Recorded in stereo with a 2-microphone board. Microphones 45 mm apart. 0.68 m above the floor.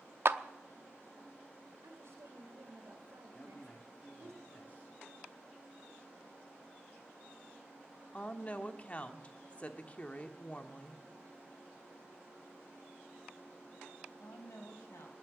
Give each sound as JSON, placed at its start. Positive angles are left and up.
{"t": 0.2, "sound": "a clap", "side_deg": -60, "distance_m": 0.7}
{"t": 1.8, "sound": "a woman speaking", "side_deg": -70, "distance_m": 2.5}
{"t": 3.3, "sound": "a man speaking", "side_deg": 40, "distance_m": 1.8}
{"t": 8.1, "sound": "a woman speaking", "side_deg": 30, "distance_m": 1.3}
{"t": 14.2, "sound": "a woman speaking", "side_deg": 75, "distance_m": 5.0}